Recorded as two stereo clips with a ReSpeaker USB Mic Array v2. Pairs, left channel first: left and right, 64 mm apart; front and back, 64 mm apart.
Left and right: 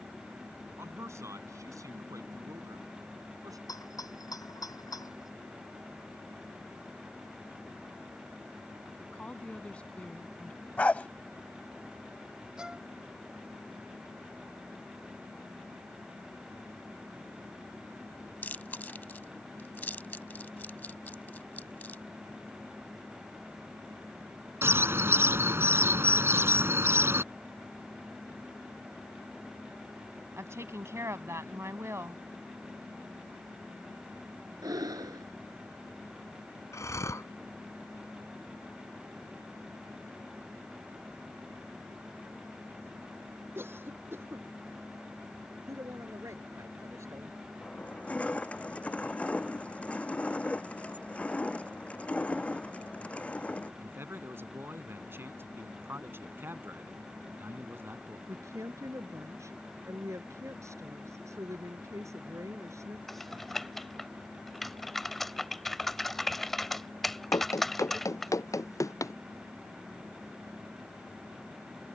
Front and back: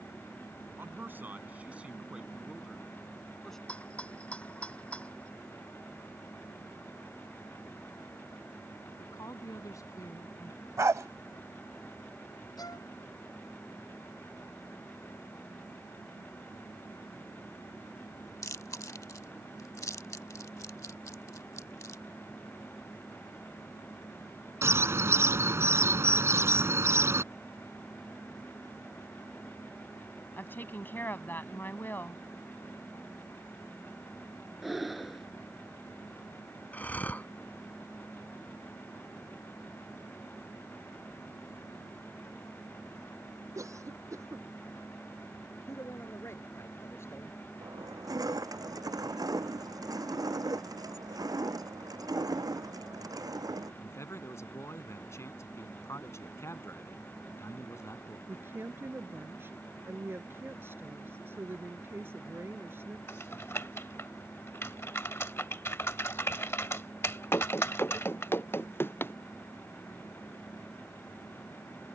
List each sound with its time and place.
0.8 s a man speaking: 130° right; by 3.6 s 85° right
3.7 s a rattle: 70° left
9.0 s a woman speaking: 20° left
10.8 s a dog barking: 155° left
12.6 s a violin: 10° right
18.4 s chewing: 30° left
24.6 s a bird: 135° right
30.4 s a woman speaking: 55° right
34.6 s breathing: 95° right
36.7 s breathing: 60° left
43.5 s a cough: 145° right
45.7 s a man speaking: 50° right
47.6 s crushing: 160° left
53.8 s a man speaking: 40° right
58.3 s a woman speaking: 130° right
63.1 s typing on a keyboard: 5° left
67.3 s running footsteps: 55° left